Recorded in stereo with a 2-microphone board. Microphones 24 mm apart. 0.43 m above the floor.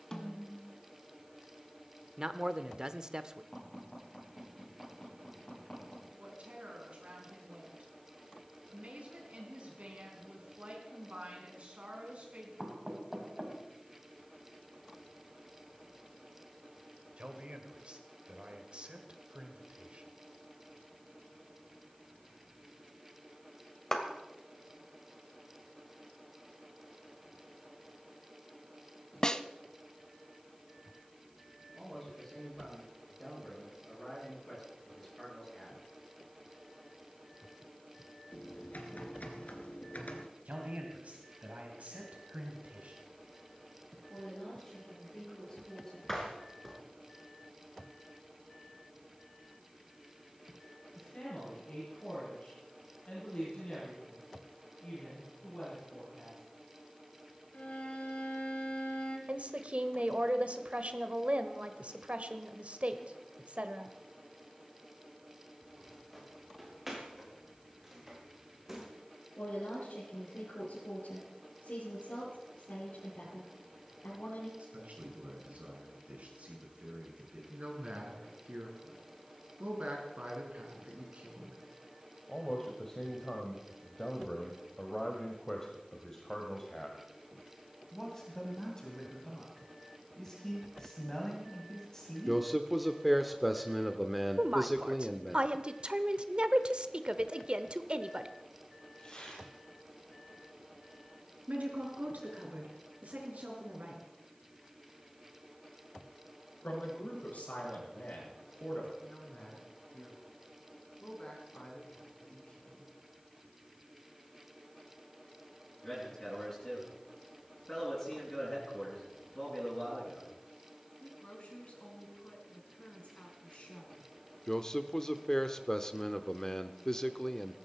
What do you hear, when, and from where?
0.1 s a snare drum: 25° left (ahead or behind), 1.6 m
2.2 s a man speaking: 30° right (ahead or behind), 0.9 m
3.5 s tapping: 30° left (ahead or behind), 9.5 m
6.2 s a woman speaking: 55° right (ahead or behind), 4.5 m
12.6 s knocking: 15° right (ahead or behind), 2.5 m
17.2 s a man speaking: 50° right (ahead or behind), 2 m
23.9 s a clap: 15° left (ahead or behind), 2 m
29.2 s a snare drum: 25° left (ahead or behind), 0.6 m
31.7 s a man speaking: 15° left (ahead or behind), 9 m
38.3 s typing on a keyboard: 75° left (ahead or behind), 2 m
40.5 s a man speaking: 70° right (ahead or behind), 2.5 m
44.1 s a woman speaking: 25° left (ahead or behind), 9.5 m
46.1 s a door slam: 15° left (ahead or behind), 4 m
51.0 s a man speaking: 40° left (ahead or behind), 9 m
57.5 s a violin: 55° left (ahead or behind), 1.8 m
59.3 s a woman speaking: 60° right (ahead or behind), 1.4 m
65.6 s footsteps: 5° left (ahead or behind), 4.5 m; by 68.9 s 10° right (ahead or behind), 5.5 m
69.4 s a woman speaking: 85° left, 8 m
74.6 s a man speaking: 65° right (ahead or behind), 8 m
77.5 s a man speaking: 60° right (ahead or behind), 4.5 m
82.3 s a man speaking: 20° left (ahead or behind), 1.8 m
87.9 s a man speaking: 25° left (ahead or behind), 3 m
92.3 s a man speaking: 5° right (ahead or behind), 0.8 m
94.4 s a woman speaking: 45° right (ahead or behind), 1.0 m
99.0 s tearing paper: 40° left (ahead or behind), 4.5 m
101.5 s a woman speaking: 75° right (ahead or behind), 5.5 m
106.6 s a man speaking: 80° left, 8 m
109.0 s a man speaking: 40° left (ahead or behind), 5 m
115.8 s a man speaking: 15° left (ahead or behind), 5 m
121.0 s a woman speaking: 55° left (ahead or behind), 4.5 m
124.5 s a man speaking: 20° left (ahead or behind), 0.8 m